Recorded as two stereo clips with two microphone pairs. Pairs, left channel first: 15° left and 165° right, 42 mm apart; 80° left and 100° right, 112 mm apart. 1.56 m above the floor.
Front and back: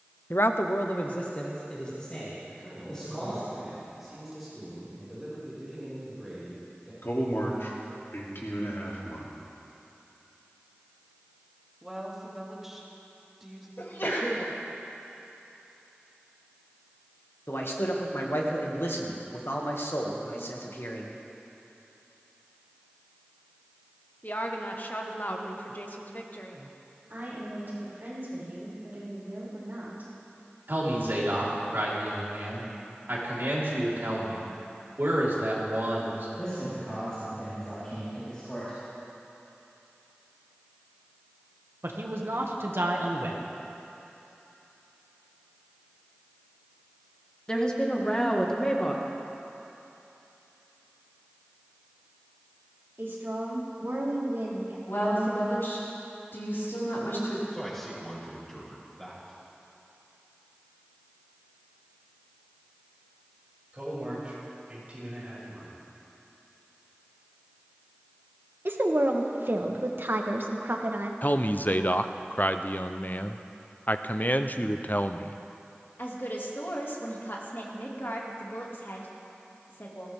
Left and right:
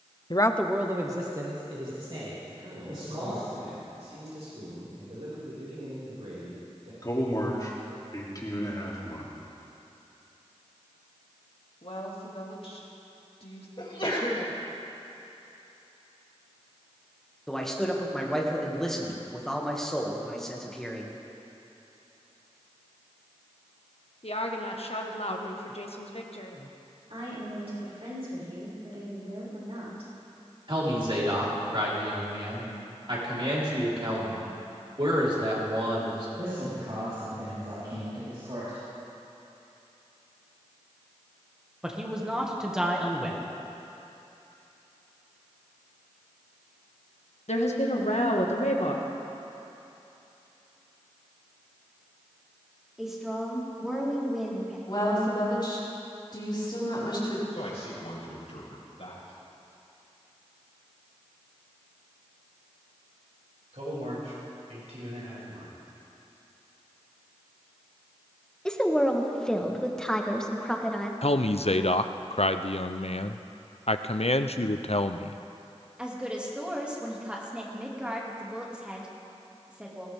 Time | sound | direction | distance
0.3 | a man speaking | 40° left | 0.7 m
2.5 | a man speaking | 80° right | 5 m
7.0 | a man speaking | 25° left | 2.5 m
11.8 | a woman speaking | 110° left | 2.5 m
13.8 | a sneeze | 40° left | 3 m
17.5 | a man speaking | 5° right | 1.9 m
24.2 | a woman speaking | 55° left | 1.4 m
27.1 | a woman speaking | 125° right | 6 m
30.7 | a man speaking | 140° right | 4 m
36.4 | a man speaking | 55° right | 4 m
41.8 | a man speaking | straight behind | 1.8 m
47.5 | a woman speaking | 85° left | 1.5 m
53.0 | a woman speaking | 175° left | 4 m
54.9 | a woman speaking | 35° left | 4.5 m
57.5 | a man speaking | 90° left | 5 m
63.7 | a man speaking | 105° right | 6.5 m
68.7 | a woman speaking | 165° left | 1.2 m
71.2 | a man speaking | 55° left | 0.5 m
76.0 | a woman speaking | 15° right | 2 m